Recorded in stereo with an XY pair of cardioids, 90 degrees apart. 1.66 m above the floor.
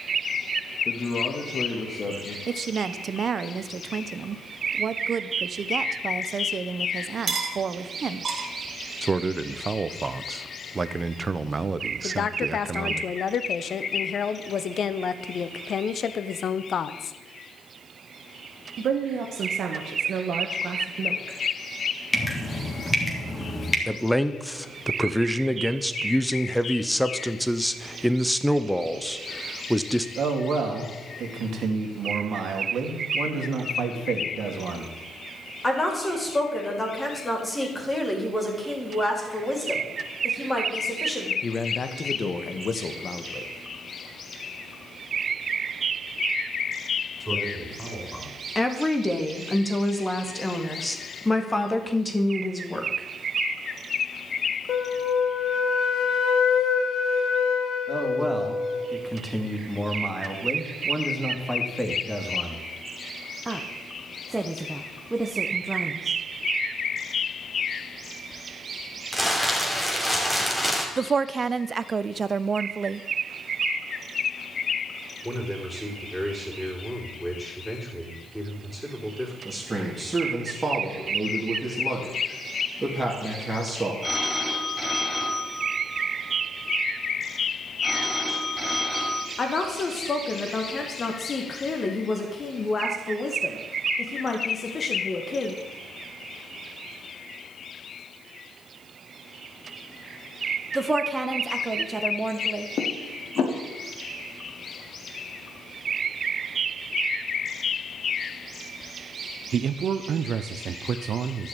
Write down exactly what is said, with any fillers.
The derogatory reception. If she meant to marry Mister Twentyman, what good could she get by associating with his aunt or with him? Sordid and foul thoughts, like an internal malady. The doctor the passed economic. on to another patient, and Harold was again left to the companionship of his own thoughts. Bring me up some sandwiches and a large glass of milk. At length, the provision against using heavy substances in the snowballs was dis- Oh, well, it continued more mildly. One does not fight fate, does one? I've not so spoken, and thou canst not see clearly he was a king who asked for wisdom, that he might be sufficient. He ran back to the door and whistled loudly. Every day until his last illness, my father continued his work. Oh, well, it continued more mildly. One does not fight fate, does one? Ah, said Isabel, with a certain dryness. The four cannons echoed each other mournfully. One of them received a very severe wound, which eventually gave him considerable difficulty. A string of servants followed, loaded with his luggage. The Patna cast off. I've not so spoken that thou canst not see clearly he was a king who asked for wisdom, that he might be sufficiently a king. The four cannons echoed each other mournfully. The emperor undresses and puts on his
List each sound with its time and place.
0.8 s a man speaking: 45° left, 2 m
2.5 s a woman speaking: 55° right, 0.9 m
7.3 s cutlery clinking: 45° right, 2.5 m
9.0 s a man speaking: 30° right, 0.9 m
12.0 s a woman speaking: 55° left, 1.0 m
18.8 s a woman speaking: 70° right, 1.3 m
22.1 s dripping: 15° left, 3 m
23.9 s a man speaking: straight ahead, 1.0 m
30.2 s a man speaking: 65° right, 3 m
35.6 s a woman speaking: 20° left, 4 m
41.4 s a man speaking: 45° left, 1.6 m
47.2 s a man speaking: straight ahead, 5 m
48.5 s a woman speaking: 15° left, 2 m
54.7 s a flute: 65° left, 1.7 m
57.9 s a man speaking: straight ahead, 2.5 m
63.5 s a woman speaking: 15° right, 1.3 m
69.1 s crumpling: 5° left, 3 m
71.0 s a woman speaking: 40° right, 0.6 m
75.2 s a man speaking: 5° left, 4.5 m
79.5 s a man speaking: 25° right, 3 m
84.0 s a phone ringing: straight ahead, 5 m
89.4 s a woman speaking: 40° left, 1.8 m
100.8 s a woman speaking: 25° right, 1.6 m
102.8 s dishes clattering: 65° left, 2.5 m
109.5 s a man speaking: 60° right, 0.6 m